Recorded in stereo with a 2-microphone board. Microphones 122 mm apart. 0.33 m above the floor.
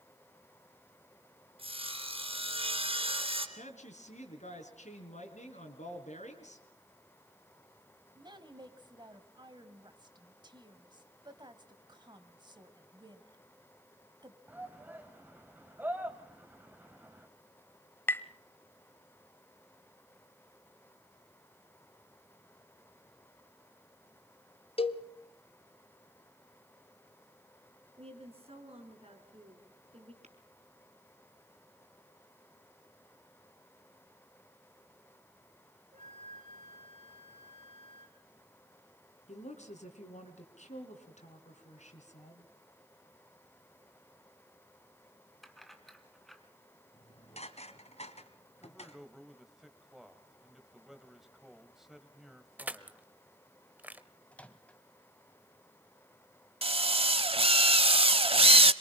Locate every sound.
1.6 s sawing: 50° right (ahead or behind), 3.5 m
3.6 s a woman speaking: 75° left (ahead or behind), 4 m
8.2 s a woman speaking: 40° right (ahead or behind), 2 m
14.5 s a shout: 15° right (ahead or behind), 1.8 m
18.1 s tapping: 20° left (ahead or behind), 1.0 m
24.8 s a cowbell: 50° left (ahead or behind), 1.1 m
28.0 s a woman speaking: 55° right (ahead or behind), 5 m
30.2 s tapping: 70° right (ahead or behind), 3.5 m
35.9 s a flute: 80° right, 4 m
39.3 s a woman speaking: 75° left (ahead or behind), 3.5 m
45.4 s keys jangling: centre (ahead or behind), 2.5 m
46.9 s dishes clattering: 60° left (ahead or behind), 1.9 m
48.6 s a man speaking: centre (ahead or behind), 2 m
52.6 s crushing: 15° right (ahead or behind), 1.0 m
54.3 s a microwave: 10° left (ahead or behind), 1.4 m
56.6 s a drill: 50° right (ahead or behind), 0.7 m